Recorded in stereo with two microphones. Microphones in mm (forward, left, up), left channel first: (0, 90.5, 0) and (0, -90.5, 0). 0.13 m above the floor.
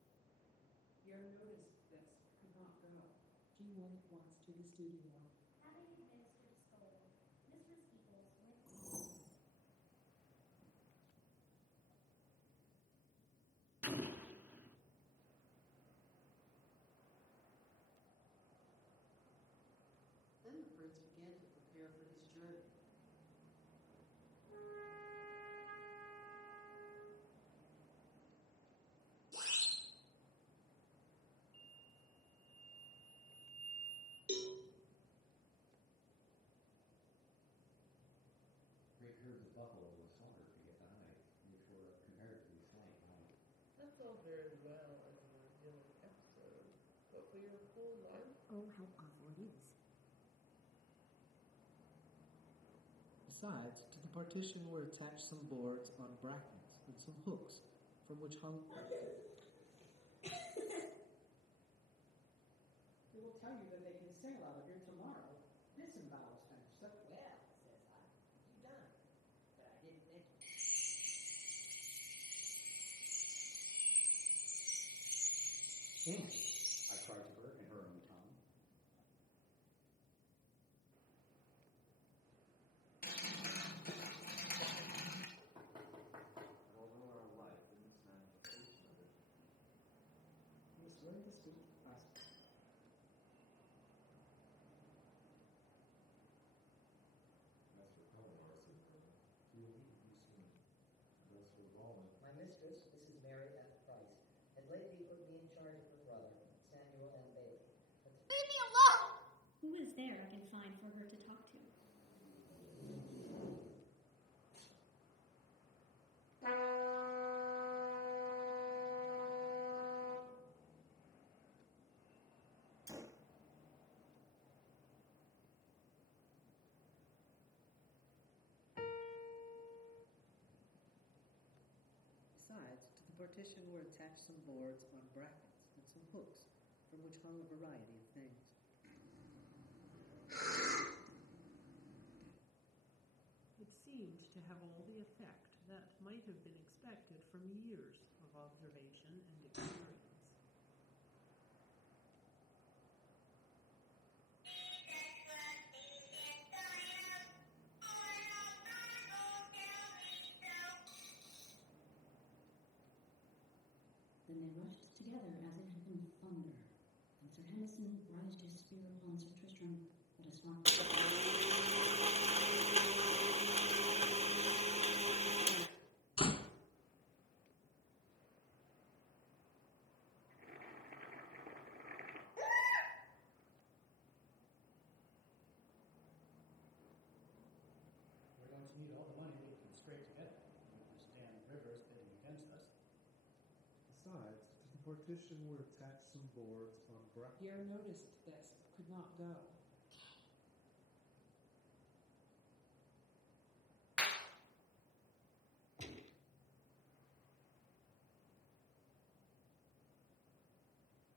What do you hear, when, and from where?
1.0 s a woman speaking: 65° left (ahead or behind), 8.5 m; by 3.3 s 70° left (ahead or behind), 7.5 m
3.5 s a woman speaking: 30° right (ahead or behind), 4 m
5.6 s a woman speaking: 65° left (ahead or behind), 8.5 m
8.7 s a whoosh: centre (ahead or behind), 0.8 m
13.8 s an explosion: 10° right (ahead or behind), 1.0 m
20.4 s a woman speaking: centre (ahead or behind), 6.5 m
24.5 s a trumpet: 65° left (ahead or behind), 3.5 m
29.3 s a siren: 20° right (ahead or behind), 5.5 m
31.5 s an explosion: 60° left (ahead or behind), 2.5 m
34.3 s a cowbell: 65° right (ahead or behind), 3.5 m
39.0 s a man speaking: 65° left (ahead or behind), 3 m
43.8 s a woman speaking: 60° right (ahead or behind), 2.5 m
48.5 s a woman speaking: 15° left (ahead or behind), 1.2 m
53.3 s a man speaking: 30° right (ahead or behind), 1.4 m
58.7 s a cough: 35° left (ahead or behind), 2 m
63.1 s a man speaking: 65° left (ahead or behind), 7.5 m
67.0 s a man speaking: 35° right (ahead or behind), 5 m
70.4 s a drill: 60° left (ahead or behind), 4 m
76.0 s a man speaking: 25° right (ahead or behind), 5.5 m
83.0 s dripping: 55° left (ahead or behind), 2 m
85.4 s knocking: 25° right (ahead or behind), 5 m
86.7 s a man speaking: 10° left (ahead or behind), 6 m
88.4 s cutlery clinking: 70° left (ahead or behind), 4 m
90.8 s a man speaking: 40° left (ahead or behind), 1.9 m
92.2 s cutlery clinking: 50° left (ahead or behind), 4 m
97.7 s a man speaking: 70° left (ahead or behind), 6.5 m
102.2 s a man speaking: 80° left, 7 m
108.3 s a shout: 25° right (ahead or behind), 1.1 m
109.6 s a woman speaking: 40° right (ahead or behind), 1.9 m
111.8 s tape being pulled: 60° left (ahead or behind), 8.5 m
116.4 s a trumpet: 55° left (ahead or behind), 6 m
122.9 s a gunshot: 15° right (ahead or behind), 0.6 m
128.8 s a piano: 50° left (ahead or behind), 0.8 m
132.3 s a man speaking: 55° left (ahead or behind), 1.7 m
138.8 s breathing: 55° right (ahead or behind), 4.5 m
143.6 s a woman speaking: 15° left (ahead or behind), 1.5 m
149.5 s a door slam: 75° left (ahead or behind), 4 m
154.4 s singing: 75° left (ahead or behind), 4 m
160.9 s a dropped coin: 25° left (ahead or behind), 3.5 m
164.3 s a woman speaking: 65° left (ahead or behind), 3.5 m
170.7 s a blender: 35° right (ahead or behind), 0.6 m
176.2 s a door slam: 30° left (ahead or behind), 0.8 m
180.3 s boiling: 55° right (ahead or behind), 1.6 m
182.4 s a baby crying: 45° left (ahead or behind), 3.5 m
188.4 s a man speaking: 70° right (ahead or behind), 4 m
193.9 s a man speaking: 15° left (ahead or behind), 1.7 m
197.4 s a woman speaking: 30° right (ahead or behind), 3.5 m
199.9 s whispering: 25° left (ahead or behind), 1.4 m
204.0 s a clap: 5° left (ahead or behind), 2 m
205.8 s a gunshot: 40° right (ahead or behind), 1.0 m